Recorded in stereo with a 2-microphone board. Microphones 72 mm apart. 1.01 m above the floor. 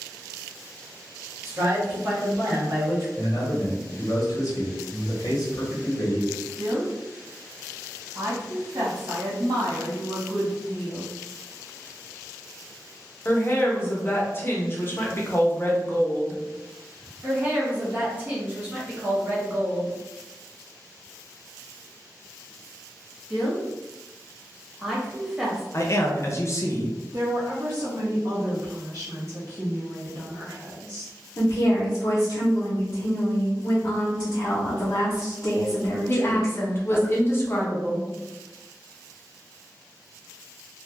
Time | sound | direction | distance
1.4 | a man speaking | 45° right (ahead or behind) | 1.3 m
3.2 | a man speaking | 55° left (ahead or behind) | 0.7 m
6.6 | a woman speaking | 60° right (ahead or behind) | 1.4 m
13.2 | a woman speaking | 30° left (ahead or behind) | 0.7 m
17.2 | a woman speaking | 25° right (ahead or behind) | 1.3 m
23.3 | a woman speaking | 5° right (ahead or behind) | 0.9 m
25.7 | a man speaking | 40° left (ahead or behind) | 0.6 m
27.1 | a woman speaking | 50° right (ahead or behind) | 0.8 m
31.4 | a woman speaking | 55° left (ahead or behind) | 0.7 m
36.1 | a woman speaking | 30° left (ahead or behind) | 0.6 m